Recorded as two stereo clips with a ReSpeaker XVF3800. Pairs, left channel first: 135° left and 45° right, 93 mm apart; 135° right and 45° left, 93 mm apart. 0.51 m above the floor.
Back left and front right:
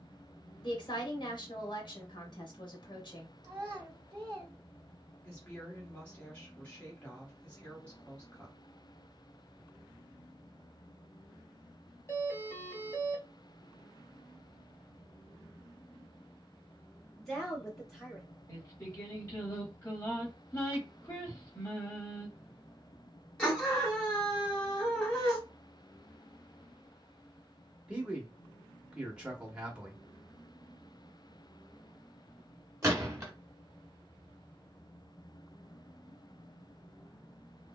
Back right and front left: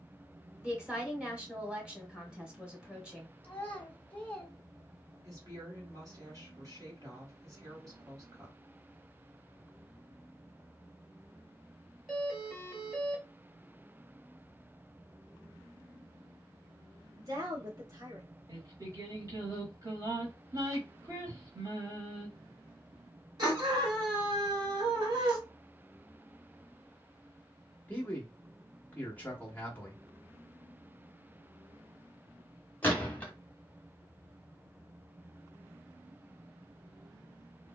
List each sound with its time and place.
0.6 s a woman speaking: 120° left, 1.1 m
3.4 s a child speaking: 75° right, 0.7 m
5.2 s a woman speaking: 65° left, 1.6 m
12.1 s a doorbell: 135° left, 1.2 m
17.2 s a woman speaking: 50° left, 1.2 m
18.5 s singing: 80° left, 1.3 m
23.4 s a scream: 65° left, 1.4 m
27.9 s a man speaking: 105° right, 0.8 m
32.8 s a gunshot: 75° right, 1.1 m